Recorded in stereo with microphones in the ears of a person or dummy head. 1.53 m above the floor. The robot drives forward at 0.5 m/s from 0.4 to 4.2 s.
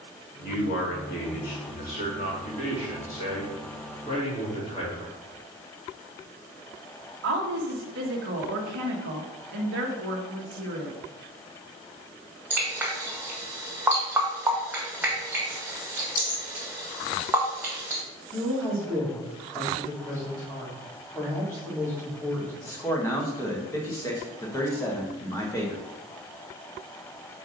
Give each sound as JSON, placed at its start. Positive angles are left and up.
{"t": 0.4, "sound": "a man speaking", "side_deg": 60, "distance_m": 1.6}
{"t": 7.2, "sound": "a woman speaking", "side_deg": -65, "distance_m": 0.9}
{"t": 12.5, "sound": "dripping", "side_deg": -10, "distance_m": 1.2}
{"t": 18.3, "sound": "a woman speaking", "side_deg": 10, "distance_m": 2.5}
{"t": 22.6, "sound": "a man speaking", "side_deg": 15, "distance_m": 1.5}